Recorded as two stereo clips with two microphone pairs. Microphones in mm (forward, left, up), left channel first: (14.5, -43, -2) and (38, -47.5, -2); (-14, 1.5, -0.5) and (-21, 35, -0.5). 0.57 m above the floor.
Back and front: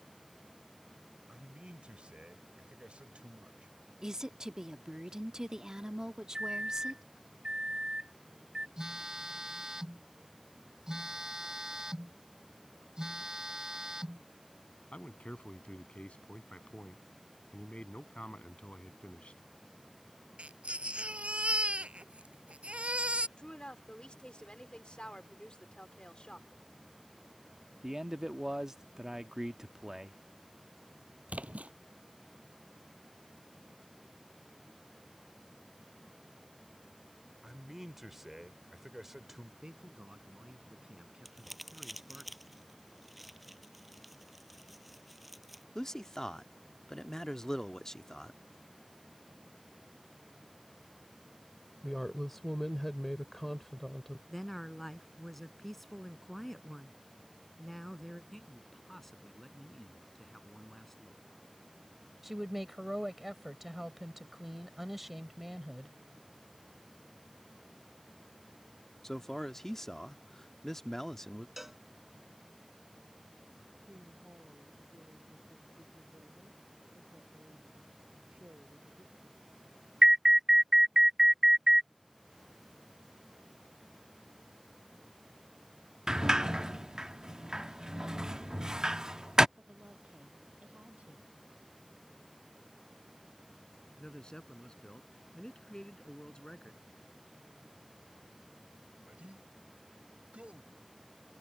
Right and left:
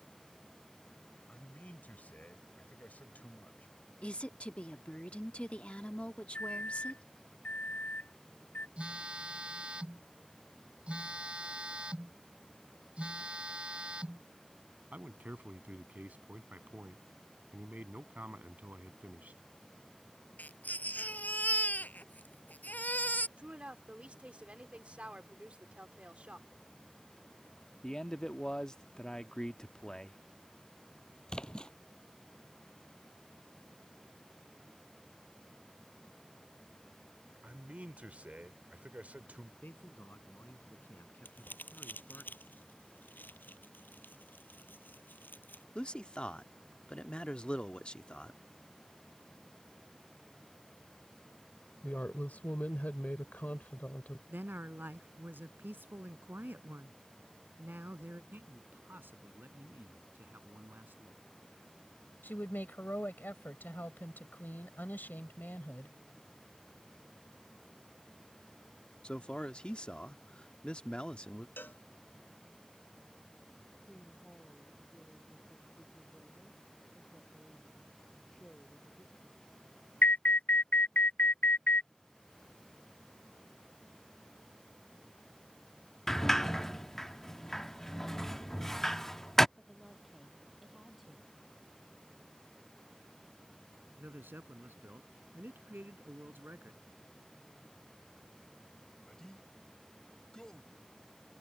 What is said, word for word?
I didn't mean to, Sid. I think I said too much. Is it to be a burden to the animal which wears it? I went carefully through the case point by point, and he made no comment until I had finished. True enough, the least taste of anything sour produced the telltale shock. The end of it was that I agreed to play. I mean to say, I think I said too much. Faithful dog belonging to the king kept his curious barking. Lucy thought, but it matters little what she thought. The artless woman had made a confidant of... Then our life was a peaceful and quiet one. Now there... Can't you possibly let me in to have one last look? She would make heroic effort to help him to clean, unashamed manhood. So far as he saw, Miss Mallinson was... Another Zeppelin was built, and it created a world's record.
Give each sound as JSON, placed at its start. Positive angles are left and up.
{"t": 1.3, "sound": "a man speaking", "azimuth_deg": -40}
{"t": 4.0, "sound": "a woman speaking", "azimuth_deg": -50}
{"t": 6.3, "sound": "a microwave", "azimuth_deg": -50}
{"t": 8.8, "sound": "a phone buzzing", "azimuth_deg": 50}
{"t": 14.9, "sound": "a man speaking", "azimuth_deg": 140}
{"t": 20.4, "sound": "a baby crying", "azimuth_deg": -40}
{"t": 23.4, "sound": "a woman speaking", "azimuth_deg": 140}
{"t": 27.8, "sound": "a man speaking", "azimuth_deg": -25}
{"t": 31.3, "sound": "a splash", "azimuth_deg": -10}
{"t": 37.4, "sound": "a man speaking", "azimuth_deg": 65}
{"t": 39.6, "sound": "a man speaking", "azimuth_deg": -60}
{"t": 41.2, "sound": "crumpling", "azimuth_deg": -100}
{"t": 45.8, "sound": "a man speaking", "azimuth_deg": -130}
{"t": 51.8, "sound": "a woman speaking", "azimuth_deg": -110}
{"t": 54.3, "sound": "a woman speaking", "azimuth_deg": 85}
{"t": 58.3, "sound": "a man speaking", "azimuth_deg": 85}
{"t": 62.2, "sound": "a woman speaking", "azimuth_deg": -95}
{"t": 69.0, "sound": "a man speaking", "azimuth_deg": -125}
{"t": 71.6, "sound": "a cowbell", "azimuth_deg": -90}
{"t": 73.9, "sound": "a woman speaking", "azimuth_deg": 5}
{"t": 80.0, "sound": "an alarm", "azimuth_deg": -75}
{"t": 86.1, "sound": "a sliding door", "azimuth_deg": 0}
{"t": 89.6, "sound": "a woman speaking", "azimuth_deg": 15}
{"t": 94.0, "sound": "a man speaking", "azimuth_deg": 115}
{"t": 99.1, "sound": "a man speaking", "azimuth_deg": -5}